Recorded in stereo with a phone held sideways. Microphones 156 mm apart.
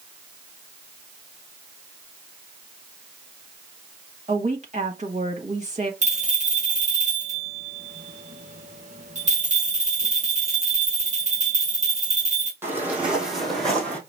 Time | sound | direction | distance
4.3 | a woman speaking | 50° right (ahead or behind) | 1.4 m
6.0 | a bell | 50° right (ahead or behind) | 0.8 m
12.6 | footsteps | 15° right (ahead or behind) | 2 m